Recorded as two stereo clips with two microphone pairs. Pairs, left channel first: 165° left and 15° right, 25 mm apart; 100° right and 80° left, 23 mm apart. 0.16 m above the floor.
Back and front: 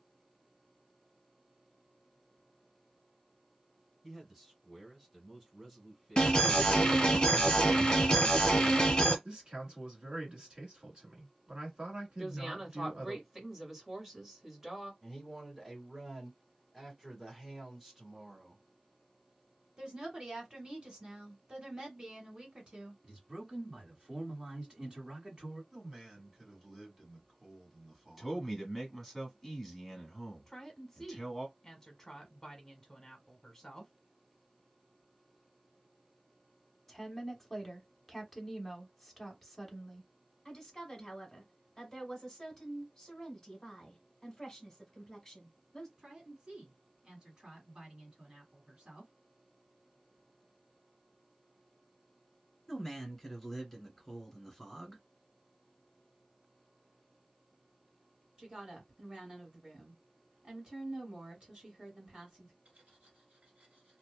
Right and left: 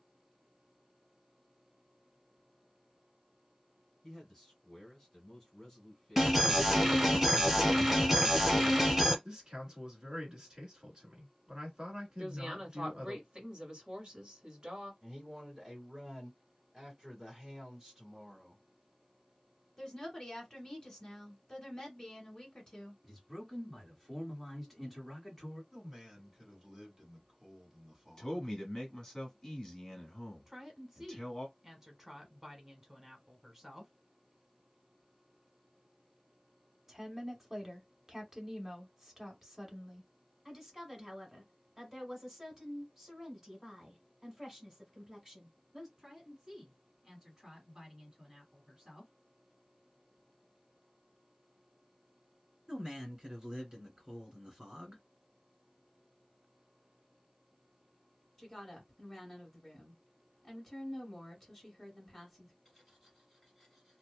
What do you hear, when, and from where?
4.0 s a man speaking: 90° right, 1.8 m
6.2 s an alarm: 145° left, 1.2 m
9.2 s a man speaking: 20° left, 1.5 m
12.2 s a woman speaking: 50° left, 1.5 m
15.0 s a man speaking: 60° left, 1.5 m
19.8 s a woman speaking: 40° right, 1.3 m
23.0 s a man speaking: 10° right, 1.7 m
25.7 s a man speaking: 35° left, 1.7 m
28.2 s a man speaking: 110° right, 1.2 m
30.5 s a woman speaking: 110° left, 1.1 m
36.9 s a woman speaking: 95° left, 1.0 m
40.5 s a woman speaking: 105° left, 1.4 m
46.0 s a woman speaking: 25° left, 1.9 m
52.7 s a man speaking: 80° left, 1.7 m
58.4 s a woman speaking: 25° right, 1.7 m
62.6 s cutlery clinking: 15° right, 1.7 m